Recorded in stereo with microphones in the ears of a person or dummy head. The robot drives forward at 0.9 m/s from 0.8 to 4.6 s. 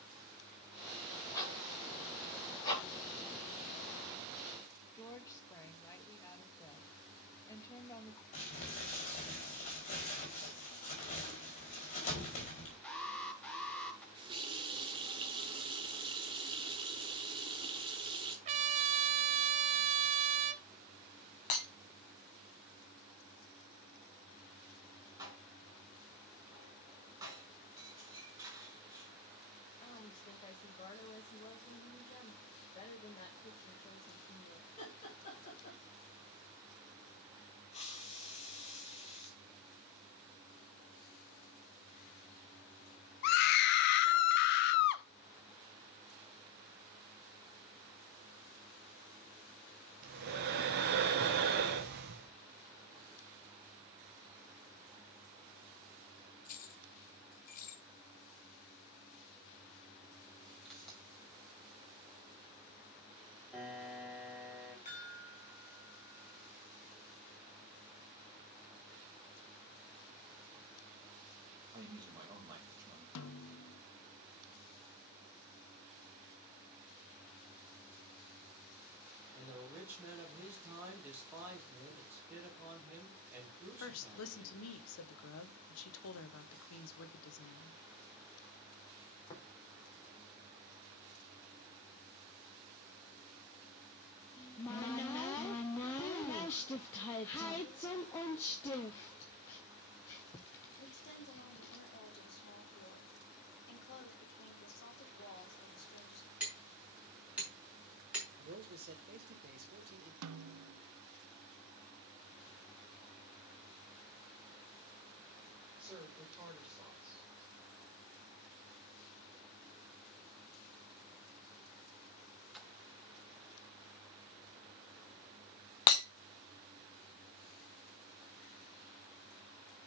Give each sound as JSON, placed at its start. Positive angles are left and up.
{"t": 1.4, "sound": "a zipper", "side_deg": 20, "distance_m": 6.0}
{"t": 5.0, "sound": "a woman speaking", "side_deg": 20, "distance_m": 2.0}
{"t": 8.3, "sound": "crumpling", "side_deg": 35, "distance_m": 4.5}
{"t": 12.8, "sound": "an alarm", "side_deg": 5, "distance_m": 2.5}
{"t": 14.2, "sound": "a running tap", "side_deg": -20, "distance_m": 1.1}
{"t": 18.4, "sound": "a trumpet", "side_deg": -35, "distance_m": 0.8}
{"t": 21.5, "sound": "breaking glass", "side_deg": 40, "distance_m": 1.9}
{"t": 25.2, "sound": "dishes clattering", "side_deg": -20, "distance_m": 6.5}
{"t": 29.8, "sound": "a woman speaking", "side_deg": 30, "distance_m": 1.8}
{"t": 34.8, "sound": "laughter", "side_deg": 40, "distance_m": 3.5}
{"t": 37.7, "sound": "a hiss", "side_deg": 30, "distance_m": 1.5}
{"t": 43.2, "sound": "a scream", "side_deg": 55, "distance_m": 0.6}
{"t": 50.0, "sound": "breathing", "side_deg": -45, "distance_m": 0.9}
{"t": 56.5, "sound": "keys jangling", "side_deg": 45, "distance_m": 0.9}
{"t": 60.6, "sound": "a pop", "side_deg": 0, "distance_m": 5.0}
{"t": 63.5, "sound": "a piano", "side_deg": -5, "distance_m": 5.5}
{"t": 64.8, "sound": "a chime", "side_deg": 40, "distance_m": 4.5}
{"t": 71.7, "sound": "a man speaking", "side_deg": -20, "distance_m": 2.0}
{"t": 73.2, "sound": "a snare drum", "side_deg": 80, "distance_m": 0.7}
{"t": 79.3, "sound": "a man speaking", "side_deg": -10, "distance_m": 3.5}
{"t": 83.8, "sound": "a woman speaking", "side_deg": 75, "distance_m": 1.5}
{"t": 89.3, "sound": "tapping", "side_deg": 25, "distance_m": 3.0}
{"t": 94.4, "sound": "a cupboard door", "side_deg": 15, "distance_m": 0.6}
{"t": 100.8, "sound": "a woman speaking", "side_deg": 55, "distance_m": 3.0}
{"t": 106.4, "sound": "hammering", "side_deg": -10, "distance_m": 6.5}
{"t": 108.4, "sound": "a man speaking", "side_deg": -50, "distance_m": 1.6}
{"t": 110.2, "sound": "a snare drum", "side_deg": -85, "distance_m": 0.6}
{"t": 115.8, "sound": "a woman speaking", "side_deg": -10, "distance_m": 5.5}
{"t": 122.5, "sound": "a splash", "side_deg": 0, "distance_m": 1.1}
{"t": 125.9, "sound": "breaking glass", "side_deg": 25, "distance_m": 0.8}